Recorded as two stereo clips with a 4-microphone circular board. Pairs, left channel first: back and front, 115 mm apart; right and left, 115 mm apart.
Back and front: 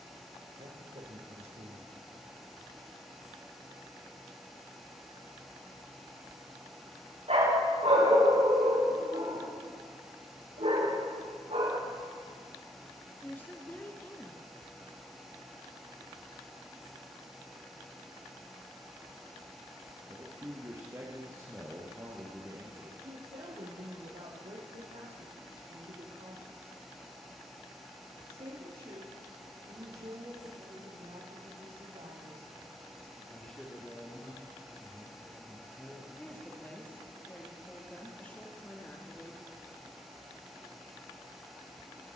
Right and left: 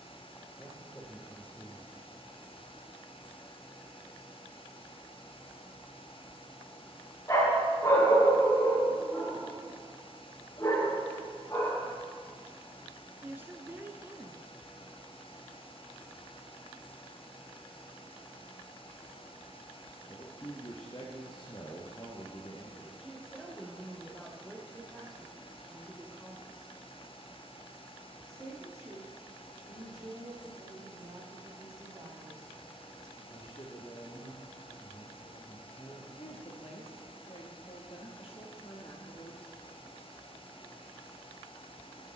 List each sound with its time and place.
0.6 s a man speaking: 15° right, 3 m
7.3 s a dog barking: 25° right, 6 m
13.2 s a woman speaking: 130° left, 1.2 m
20.1 s a man speaking: 60° right, 2.0 m
23.0 s a woman speaking: straight ahead, 3 m
28.2 s a woman speaking: 30° left, 5.5 m
33.3 s a man speaking: 100° right, 2.5 m
36.2 s a woman speaking: 105° right, 3 m